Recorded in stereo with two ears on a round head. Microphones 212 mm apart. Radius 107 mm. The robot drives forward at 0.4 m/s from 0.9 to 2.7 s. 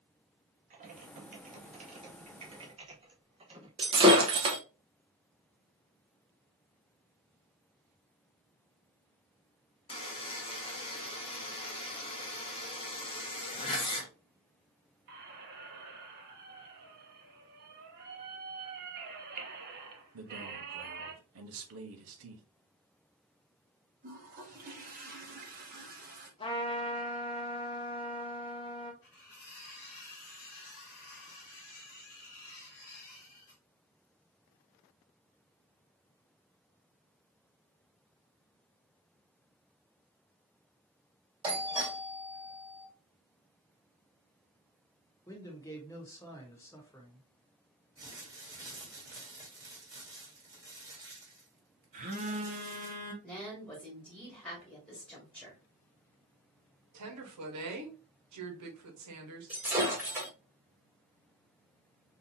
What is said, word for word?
The dog growled and displayed his teeth. Wyndham gave no sign of suffering. Nan was indeed happy at this juncture. Tenderfoot, eh? Jeered Bigfoot Sanders.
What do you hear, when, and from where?
0.7 s typing on a keyboard: 35° right (ahead or behind), 0.8 m; by 3.7 s 25° right (ahead or behind), 1.1 m
3.8 s breaking glass: 20° right (ahead or behind), 0.8 m
9.9 s a buzzer: 20° left (ahead or behind), 1.0 m
15.1 s a squeak: 45° right (ahead or behind), 0.9 m
20.1 s a man speaking: 65° right (ahead or behind), 0.9 m
24.0 s a toilet flushing: 40° right (ahead or behind), 1.2 m
26.4 s a trumpet: 20° left (ahead or behind), 0.7 m
29.0 s cutlery clinking: 40° left (ahead or behind), 1.4 m
41.4 s a doorbell: 20° right (ahead or behind), 2 m
45.3 s a man speaking: 10° left (ahead or behind), 1.0 m
48.0 s crumpling: 15° right (ahead or behind), 1.2 m
51.9 s a phone buzzing: 30° right (ahead or behind), 0.7 m
53.2 s a woman speaking: 5° left (ahead or behind), 2 m
57.0 s a woman speaking: 80° right, 1.2 m
59.5 s breaking glass: 10° right (ahead or behind), 2.5 m